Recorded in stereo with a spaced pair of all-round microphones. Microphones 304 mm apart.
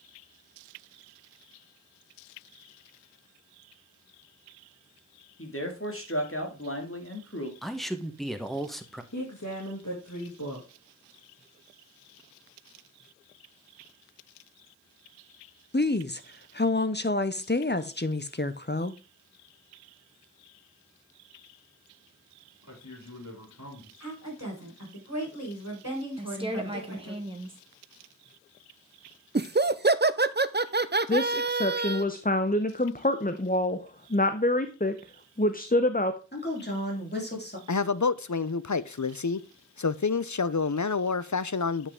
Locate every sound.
5.4 s a man speaking: 45° left (ahead or behind), 2 m
7.6 s a man speaking: centre (ahead or behind), 1.0 m
9.1 s a woman speaking: 70° left (ahead or behind), 2.5 m
15.7 s a woman speaking: 35° left (ahead or behind), 0.7 m
22.6 s a man speaking: 70° left (ahead or behind), 2.5 m
24.0 s a woman speaking: 55° left (ahead or behind), 4.5 m
26.2 s a woman speaking: 15° right (ahead or behind), 1.1 m
29.4 s laughter: 35° right (ahead or behind), 0.5 m
31.1 s a woman speaking: 30° left (ahead or behind), 0.6 m
36.3 s a woman speaking: 35° left (ahead or behind), 3 m
37.7 s a man speaking: 70° left (ahead or behind), 0.5 m